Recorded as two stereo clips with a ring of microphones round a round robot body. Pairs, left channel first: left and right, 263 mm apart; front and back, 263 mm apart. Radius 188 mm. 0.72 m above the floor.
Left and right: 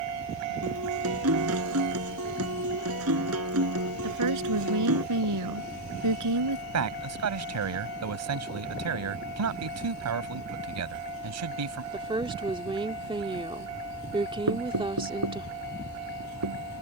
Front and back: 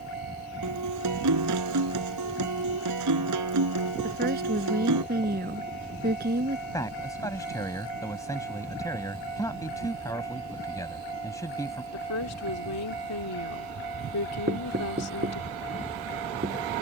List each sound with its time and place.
0.6 s a guitar: 140° right
4.0 s a woman speaking: 115° right
6.7 s a man speaking: 80° right
11.9 s a woman speaking: 20° right
14.5 s knocking: 115° right